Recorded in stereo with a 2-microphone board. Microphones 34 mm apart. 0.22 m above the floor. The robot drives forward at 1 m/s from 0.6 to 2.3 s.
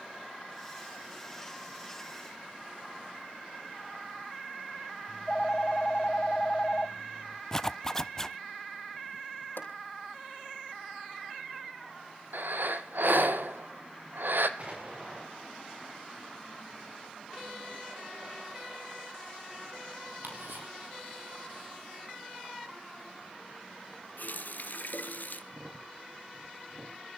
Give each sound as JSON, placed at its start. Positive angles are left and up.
{"t": 5.1, "sound": "a phone ringing", "side_deg": 30, "distance_m": 0.9}
{"t": 7.5, "sound": "a zipper", "side_deg": 15, "distance_m": 0.6}
{"t": 9.6, "sound": "a pop", "side_deg": 85, "distance_m": 6.0}
{"t": 12.3, "sound": "breathing", "side_deg": -80, "distance_m": 1.5}
{"t": 14.6, "sound": "an explosion", "side_deg": -35, "distance_m": 6.0}
{"t": 20.2, "sound": "ticking", "side_deg": -80, "distance_m": 5.5}
{"t": 24.2, "sound": "a running tap", "side_deg": 70, "distance_m": 2.5}
{"t": 25.5, "sound": "a crack", "side_deg": -45, "distance_m": 4.0}